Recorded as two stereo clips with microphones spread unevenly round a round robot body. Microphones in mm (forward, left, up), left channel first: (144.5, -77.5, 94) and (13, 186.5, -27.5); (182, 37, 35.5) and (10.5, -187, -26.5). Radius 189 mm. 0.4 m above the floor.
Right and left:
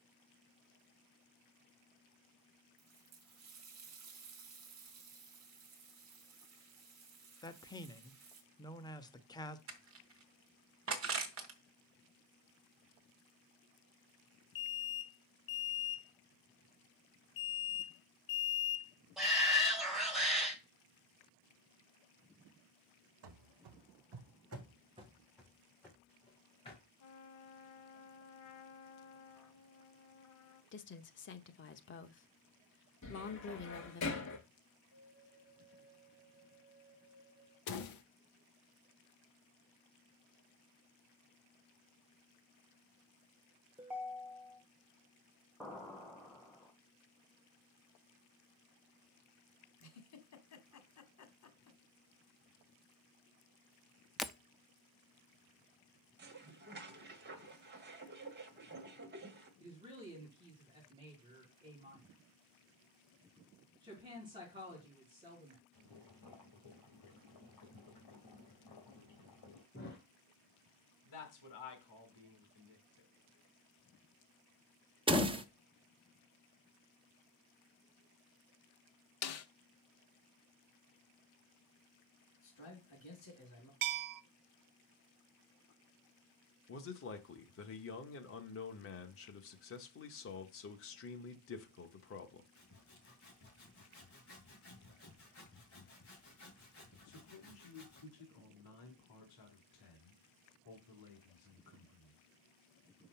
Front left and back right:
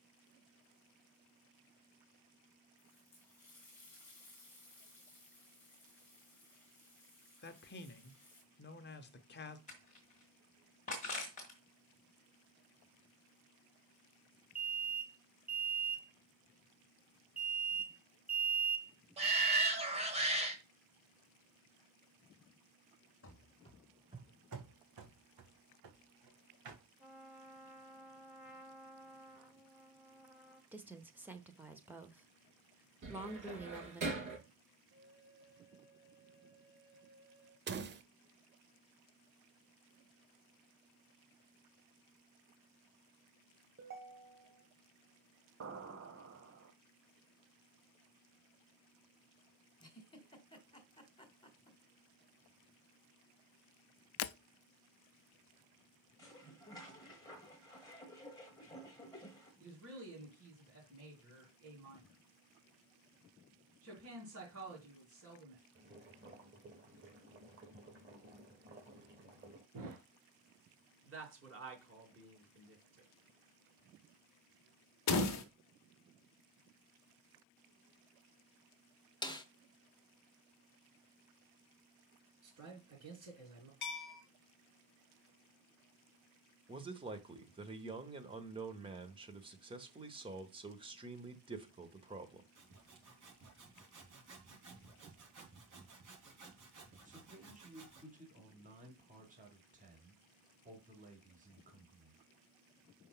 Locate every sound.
2.8 s a running tap: 140° left, 1.8 m
7.4 s a man speaking: 55° left, 0.8 m
9.7 s crushing: 125° left, 1.5 m
14.6 s an alarm: 65° right, 0.8 m
19.2 s a shout: straight behind, 1.3 m
23.2 s running footsteps: 100° left, 1.0 m; by 26.9 s 135° right, 2.5 m
27.0 s a trumpet: 65° right, 1.6 m
30.7 s a woman speaking: 115° right, 0.8 m
33.0 s a cupboard door: 115° right, 4 m
34.9 s a flute: 125° right, 4 m
37.7 s a door slam: 110° right, 0.8 m
43.8 s a ringtone: 175° right, 1.2 m
45.6 s an explosion: 165° right, 0.9 m
49.8 s a giggle: 30° right, 1.6 m
54.2 s breaking glass: 20° left, 0.5 m
56.2 s dishes clattering: 140° left, 1.2 m
59.6 s a woman speaking: 175° right, 3 m
65.8 s boiling: 75° right, 2.5 m
69.7 s a thud: 130° right, 1.8 m
71.0 s a man speaking: 90° right, 3.5 m
75.1 s a door slam: 80° left, 1.0 m
79.2 s a snare drum: 30° right, 0.9 m
82.4 s a man speaking: 110° right, 4.5 m
83.8 s a bell: 100° left, 0.7 m
86.7 s a man speaking: 115° right, 1.1 m
92.5 s sawing: 125° right, 3.5 m
97.0 s a man speaking: 85° right, 1.9 m